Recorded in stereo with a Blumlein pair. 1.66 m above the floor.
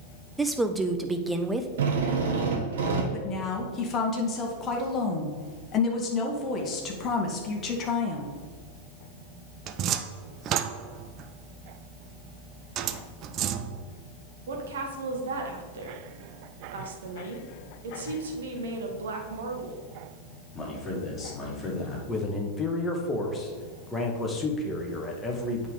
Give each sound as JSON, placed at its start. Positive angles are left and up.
{"t": 0.4, "sound": "a woman speaking", "azimuth_deg": -5, "distance_m": 1.0}
{"t": 1.8, "sound": "a drill", "azimuth_deg": -60, "distance_m": 1.5}
{"t": 3.1, "sound": "a woman speaking", "azimuth_deg": 25, "distance_m": 2.0}
{"t": 9.7, "sound": "a cupboard door", "azimuth_deg": -35, "distance_m": 0.6}
{"t": 14.5, "sound": "a woman speaking", "azimuth_deg": -60, "distance_m": 1.8}
{"t": 20.5, "sound": "a man speaking", "azimuth_deg": 15, "distance_m": 4.5}
{"t": 22.1, "sound": "a man speaking", "azimuth_deg": 10, "distance_m": 1.9}